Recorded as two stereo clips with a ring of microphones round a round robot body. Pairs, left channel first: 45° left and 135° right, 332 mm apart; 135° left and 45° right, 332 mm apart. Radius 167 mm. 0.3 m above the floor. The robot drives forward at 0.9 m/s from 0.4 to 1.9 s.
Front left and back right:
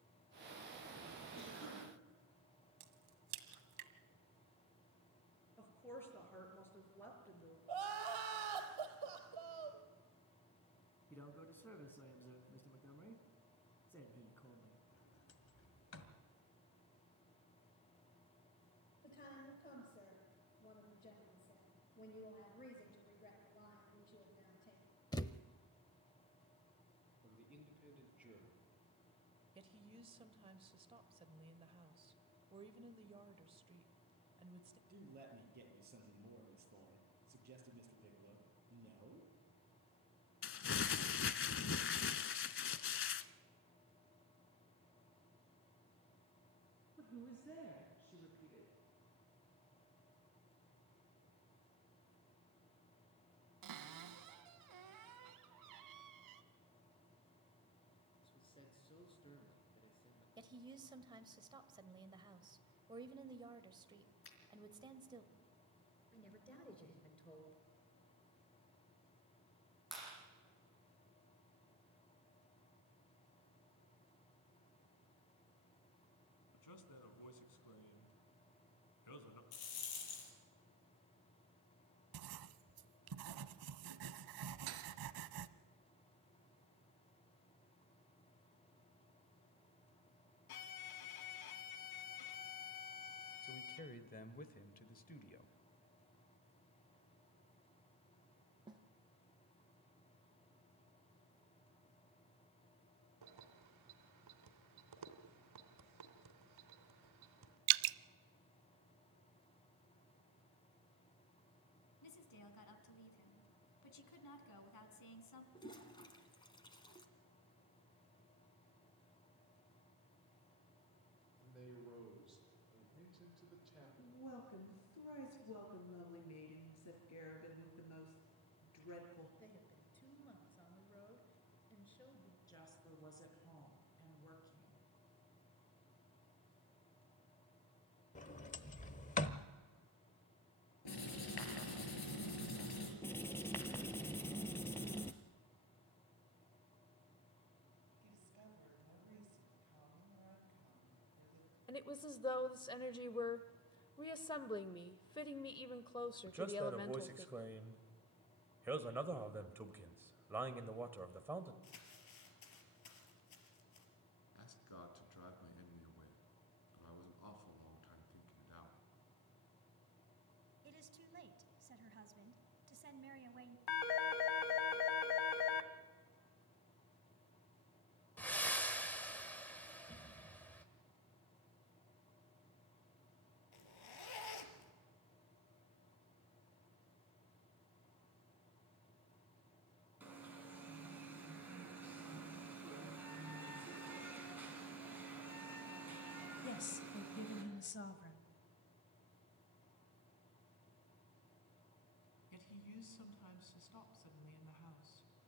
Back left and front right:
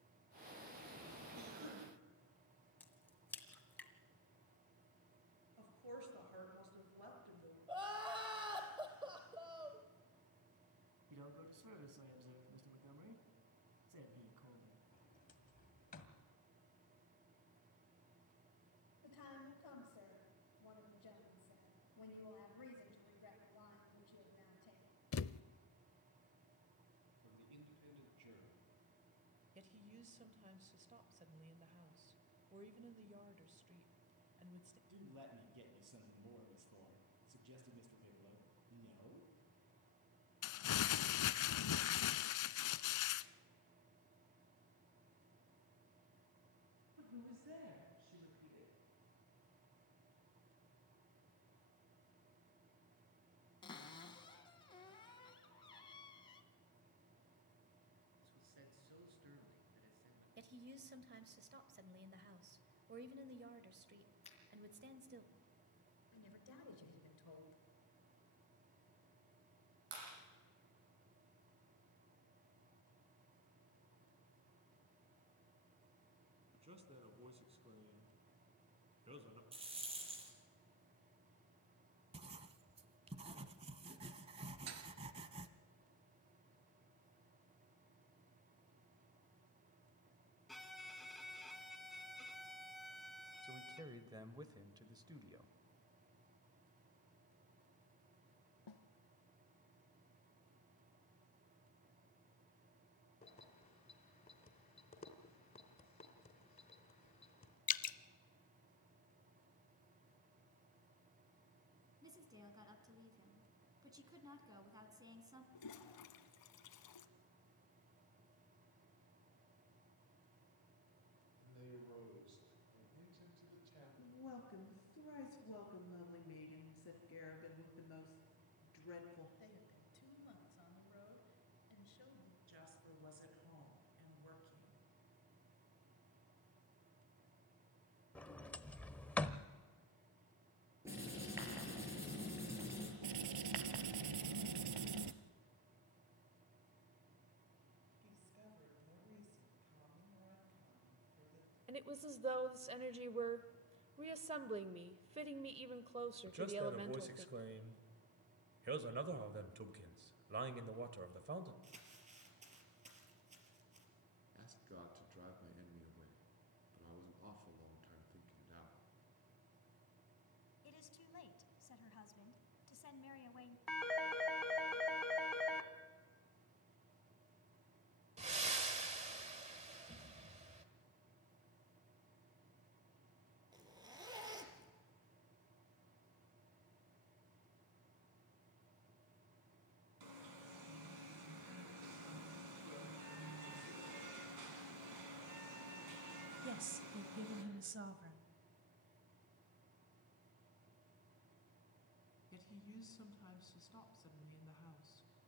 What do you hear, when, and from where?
1.4 s a cough: 10° right, 9.5 m
2.8 s a crack: 140° right, 1.9 m
5.6 s a woman speaking: 40° right, 5.5 m
7.7 s crying: 120° right, 4 m
11.1 s a man speaking: 40° right, 3 m
14.9 s a sliding door: 75° left, 2 m
19.0 s a woman speaking: 110° left, 6 m
25.1 s a thud: 115° left, 0.6 m
27.2 s a man speaking: 50° right, 6.5 m
29.6 s a woman speaking: 85° right, 1.5 m
34.9 s a man speaking: 75° right, 7.5 m
40.4 s crumpling: 100° left, 0.7 m
47.0 s a woman speaking: 40° right, 5 m
53.6 s a cupboard door: 150° right, 2 m
58.2 s a man speaking: 30° right, 4.5 m
60.4 s a woman speaking: 70° right, 1.7 m
64.2 s a finger snap: 65° left, 4 m
66.1 s a woman speaking: 120° left, 4.5 m
69.9 s a clap: 45° right, 10 m
76.5 s a man speaking: 25° left, 3 m
79.5 s a rattle: 30° left, 4 m
82.1 s writing: 115° right, 1.0 m
84.7 s a thud: 90° right, 1.7 m
90.5 s a violin: 45° left, 1.4 m
93.4 s a man speaking: 20° left, 1.3 m
98.7 s a snare drum: 150° left, 2.0 m
103.2 s keys jangling: 155° right, 2.5 m
107.7 s dripping: 160° right, 0.5 m
112.0 s a woman speaking: 35° left, 3 m
115.5 s a toilet flushing: 120° left, 1.7 m
121.4 s a man speaking: 45° right, 10 m
124.0 s a woman speaking: 85° left, 4.5 m
129.4 s a woman speaking: 120° left, 5 m
132.5 s a woman speaking: 35° right, 5.5 m
138.2 s a sliding door: 55° left, 0.9 m
140.8 s writing: 35° left, 6 m
143.0 s writing: 40° right, 1.3 m
148.0 s a woman speaking: 105° right, 7.5 m
151.7 s a woman speaking: 10° right, 0.9 m
156.3 s a man speaking: 60° right, 1.7 m
161.6 s crumpling: 25° left, 3.5 m
164.3 s a man speaking: 20° left, 3.5 m
170.6 s a woman speaking: 170° left, 2.0 m
173.7 s a phone ringing: 45° left, 1.3 m
178.2 s breathing: 30° right, 1.5 m
183.5 s a zipper: 35° left, 2.5 m
190.0 s an alarm: 50° right, 4.5 m
196.4 s a woman speaking: straight ahead, 1.5 m
202.3 s a woman speaking: 60° left, 3.5 m